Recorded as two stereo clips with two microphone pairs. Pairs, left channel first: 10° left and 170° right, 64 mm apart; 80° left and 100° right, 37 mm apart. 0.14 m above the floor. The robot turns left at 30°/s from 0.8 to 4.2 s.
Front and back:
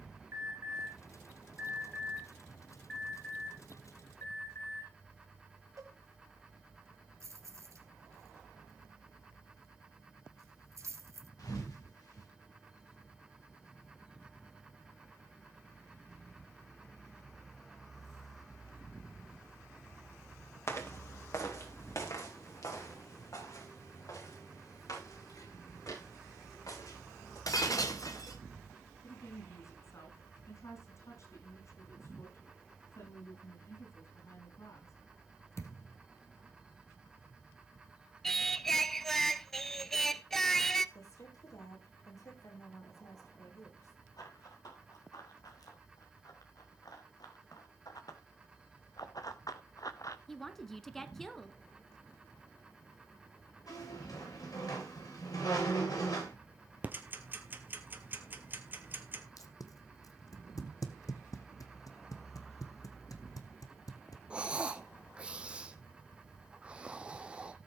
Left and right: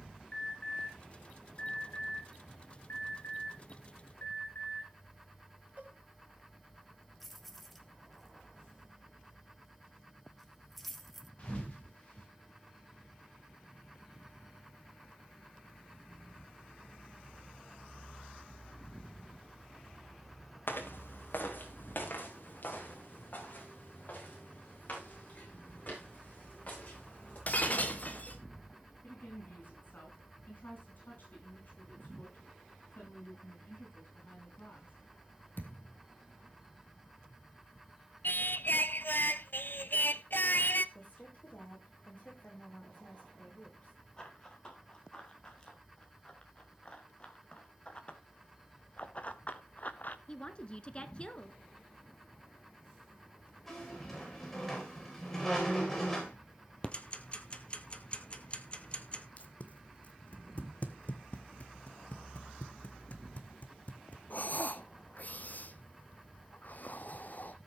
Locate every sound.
0.3 s an alarm: 150° left, 8.5 m; by 4.9 s 50° left, 8.5 m
5.8 s a cowbell: 145° right, 4 m
7.2 s keys jangling: 165° left, 2 m
11.4 s a thud: 20° left, 5.5 m
20.7 s footsteps: 55° left, 3.5 m; by 27.4 s 30° left, 11 m
27.5 s breaking glass: 30° left, 2.5 m
29.0 s a woman speaking: 45° left, 9.5 m
35.6 s a thud: 55° left, 2.5 m
38.2 s singing: 95° left, 0.7 m
41.0 s a woman speaking: 30° left, 8.5 m
44.2 s running footsteps: 10° left, 6 m; by 50.2 s 40° left, 1.0 m
50.3 s a woman speaking: 90° left, 1.2 m
53.7 s a squeak: straight ahead, 8 m
56.8 s ticking: 135° left, 1.6 m
59.4 s tape being pulled: 30° left, 1.4 m
64.3 s breathing: 120° left, 1.1 m